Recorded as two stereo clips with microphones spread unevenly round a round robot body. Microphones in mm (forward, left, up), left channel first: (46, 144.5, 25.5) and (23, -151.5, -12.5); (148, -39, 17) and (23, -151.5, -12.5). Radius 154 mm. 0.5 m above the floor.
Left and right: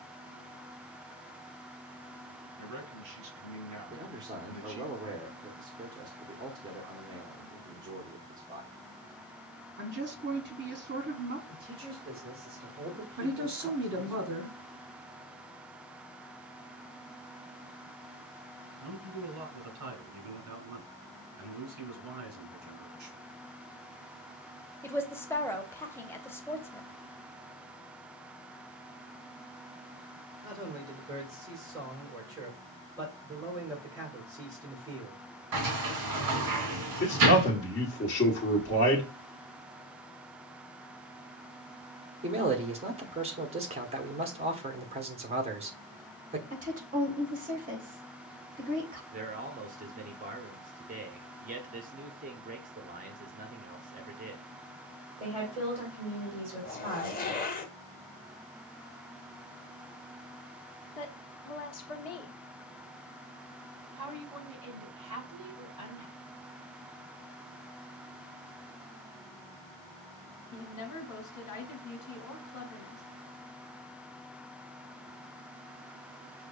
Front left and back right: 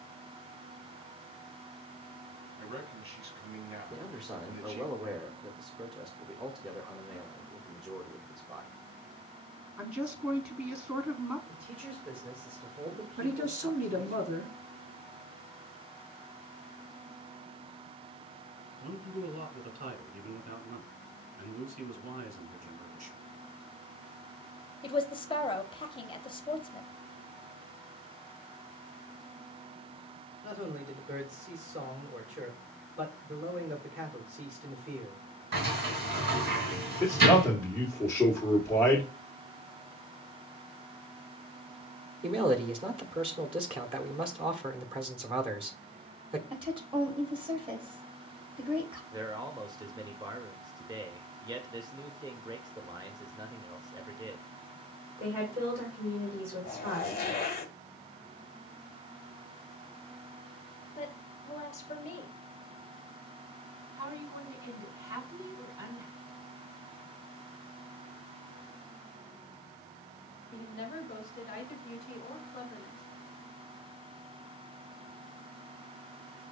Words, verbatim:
I reckon she's coming now. The undersigned are well aware that this protest will be altogether unavailing with the majority of this body. I'm just going to be a sort of mother. The teacher's business is to hold the people. But he does so need a mother. One can do a lot with a title, even without money. And Lucy was wise in her generation. It was the sparrow pecking at the sportsman. Not only did the birds cease song or chirp, but the lowing of the cattle ceased in the field. It's nothing, the youthful chauffeur replied. Humility is not the personal discount that we must offer in the presence of others. But I touch only the surface. The great... There are almost as many barrooms today, yet this new thing breaks the lines as nothing else ever did. They had filled our communities with strife. But who asked for me? How are you going to end it, happily or unhappily? You have never boasted either beauty or cleverness.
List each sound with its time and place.
2.6 s a man speaking: 140° right, 3 m
3.9 s a man speaking: 155° right, 0.9 m
9.8 s a woman speaking: 90° right, 1.3 m
11.5 s a man speaking: 155° right, 1.7 m
13.2 s a man speaking: 125° right, 3 m
18.8 s a man speaking: 120° right, 2.5 m
24.8 s a woman speaking: straight ahead, 0.8 m
30.4 s a man speaking: 165° right, 2 m
35.5 s a sliding door: 125° right, 1.5 m
37.0 s a man speaking: 135° left, 1.5 m
42.2 s a man speaking: 145° right, 1.0 m
46.5 s a woman speaking: 130° right, 1.5 m
49.1 s a man speaking: 115° right, 0.8 m
55.2 s a woman speaking: 160° right, 2.5 m
56.6 s a zipper: 25° left, 0.8 m
61.0 s a woman speaking: 70° left, 1.2 m
64.0 s a woman speaking: 160° right, 2 m
70.5 s a woman speaking: 85° left, 1.6 m